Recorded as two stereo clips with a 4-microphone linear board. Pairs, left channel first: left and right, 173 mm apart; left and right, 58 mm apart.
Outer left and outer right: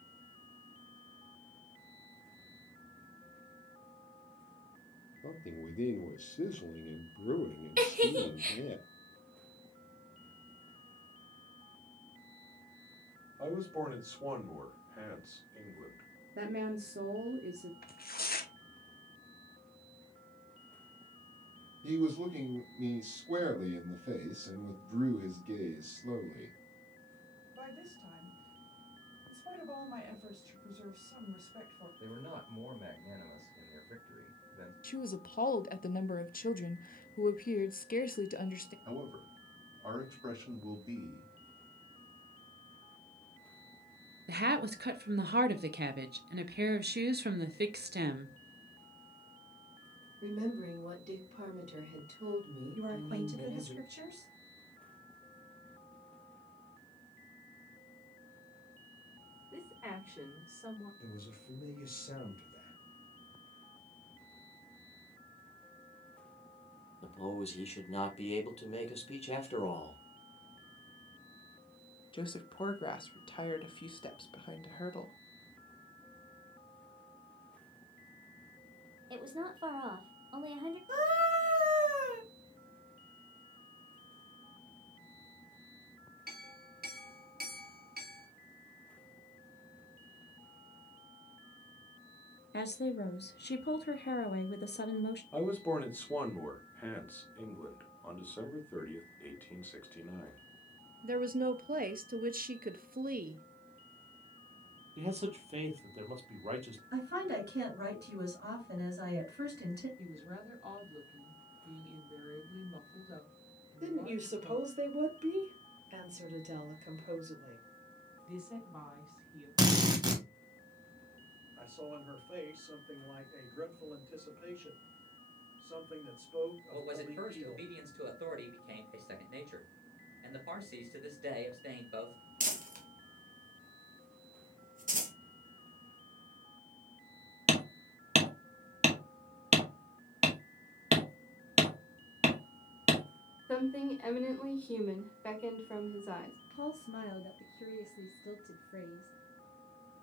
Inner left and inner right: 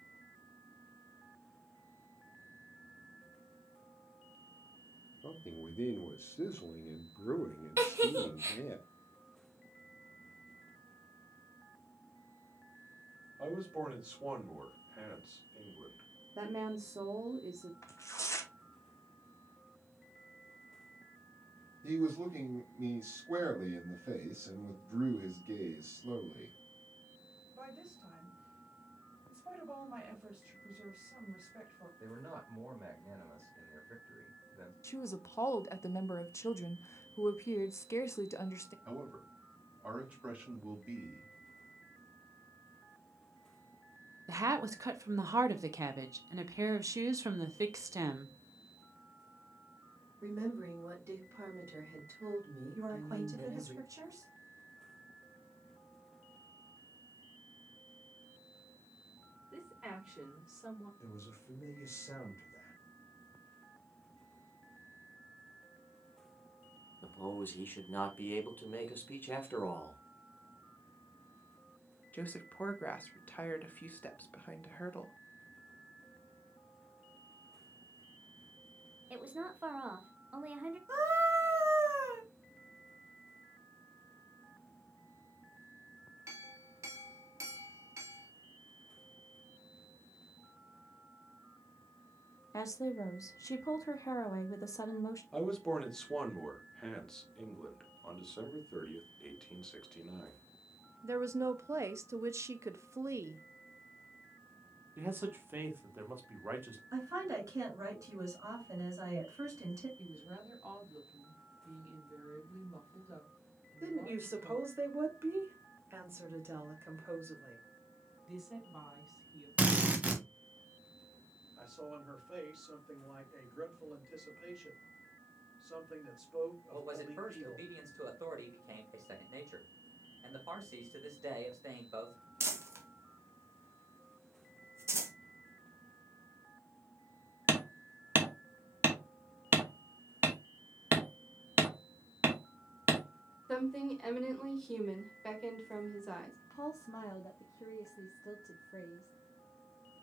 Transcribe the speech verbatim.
Something within was sizzling and brewing and steaming. Yeah. I was born in Swanmore, Hants, England. That man's soul is it? He was looking me squarely in the face and withdrew his gaze slowly. By this time, in spite of all my efforts to preserve some respect for... They were not more magnanimous in their victory than... She was appalled at the number of children who appeared scarcely to understand. However, our expression will be... The hat was cut from the heart of the cabbage, and a pair of shoes from the thick stem. Remembering what Dick Parmenter had told me... You are acquainted with the scriptures? This action somewhat... There was a familiar sound to that. Suppose he should not be able to make a speech after all. Joseph Poorgrass retired a few steps behind a hurdle. It was not far off, only a hundred... As they rose, she pulled her hair away with a sudden motion. I was born in Swanmore, Hants, England, on December thirtieth, eighteen sixty-nine. There was no place to which she could flee. He had such faith that there must be righteous... I find I can't write to you as often as I at first intended. He was rather odd-looking, being invariably muffled up. Didn't you suppose they would be? Answered Adela composedly. This advice he... I saw in her face something like a dreadful anticipation. Something that spoke of... What was at first evil. Obedience to authority became a second nature. And the Parsis to this day abstain both... Something eminently human beckoned from his eyes. Paul smiled at the curiously stilted phrase.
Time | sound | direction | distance
5.2 | a man speaking | 45° left (ahead or behind) | 0.8 m
7.8 | a giggle | 55° right (ahead or behind) | 1.1 m
13.4 | a man speaking | 20° right (ahead or behind) | 3 m
16.4 | a woman speaking | 75° right (ahead or behind) | 0.8 m
17.8 | tearing paper | 60° left (ahead or behind) | 0.8 m
21.8 | a man speaking | 45° right (ahead or behind) | 3 m
27.5 | a woman speaking | 20° right (ahead or behind) | 3 m
32.0 | a man speaking | 40° right (ahead or behind) | 2.5 m
34.8 | a woman speaking | 55° left (ahead or behind) | 0.6 m
38.9 | a man speaking | 25° right (ahead or behind) | 2.5 m
44.3 | a woman speaking | 70° right (ahead or behind) | 0.7 m
50.2 | a woman speaking | 45° right (ahead or behind) | 2.5 m
52.8 | a woman speaking | 75° right (ahead or behind) | 1.3 m
59.5 | a woman speaking | 15° right (ahead or behind) | 3 m
61.0 | a man speaking | 60° left (ahead or behind) | 1.8 m
67.0 | a man speaking | 35° left (ahead or behind) | 1.3 m
72.1 | a woman speaking | 30° left (ahead or behind) | 0.8 m
79.1 | a woman speaking | 25° right (ahead or behind) | 1.1 m
80.9 | a scream | 50° right (ahead or behind) | 2 m
86.3 | a clink | 60° right (ahead or behind) | 1.5 m
92.5 | a woman speaking | 75° left (ahead or behind) | 0.8 m
95.3 | a man speaking | 10° left (ahead or behind) | 1.3 m
101.0 | a woman speaking | 55° right (ahead or behind) | 0.6 m
105.0 | a man speaking | 40° right (ahead or behind) | 1.2 m
106.9 | a woman speaking | 70° right (ahead or behind) | 3 m
110.0 | a woman speaking | 35° right (ahead or behind) | 2.5 m
113.8 | a woman speaking | 45° right (ahead or behind) | 1.5 m
118.2 | a woman speaking | 5° right (ahead or behind) | 2 m
119.6 | a drill | 25° right (ahead or behind) | 1.2 m
121.6 | a man speaking | 10° right (ahead or behind) | 2.5 m
126.7 | a man speaking | 70° right (ahead or behind) | 1.7 m
132.4 | crumpling | 50° right (ahead or behind) | 1.0 m
137.5 | hammering | 40° right (ahead or behind) | 1.0 m
143.5 | a woman speaking | 10° left (ahead or behind) | 1.7 m
146.5 | a woman speaking | 80° left | 0.8 m